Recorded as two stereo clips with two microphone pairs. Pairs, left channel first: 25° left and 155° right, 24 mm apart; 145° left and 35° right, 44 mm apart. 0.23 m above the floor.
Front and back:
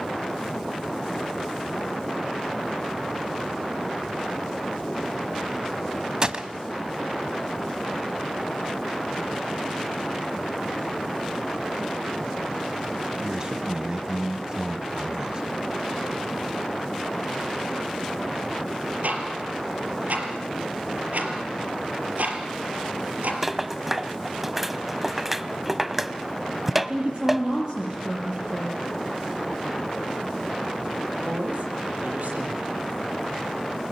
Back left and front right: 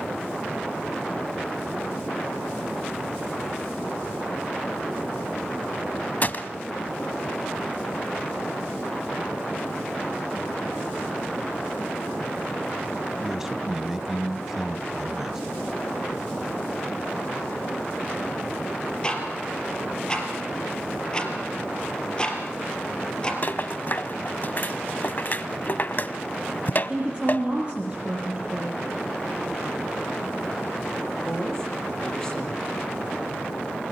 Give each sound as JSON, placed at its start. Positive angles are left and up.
{"t": 6.2, "sound": "a gunshot", "azimuth_deg": 170, "distance_m": 1.4}
{"t": 13.2, "sound": "a man speaking", "azimuth_deg": -105, "distance_m": 1.4}
{"t": 19.0, "sound": "ticking", "azimuth_deg": -145, "distance_m": 4.0}
{"t": 23.4, "sound": "a rattle", "azimuth_deg": 130, "distance_m": 0.8}
{"t": 26.8, "sound": "a woman speaking", "azimuth_deg": -100, "distance_m": 7.0}
{"t": 31.2, "sound": "a woman speaking", "azimuth_deg": -140, "distance_m": 8.5}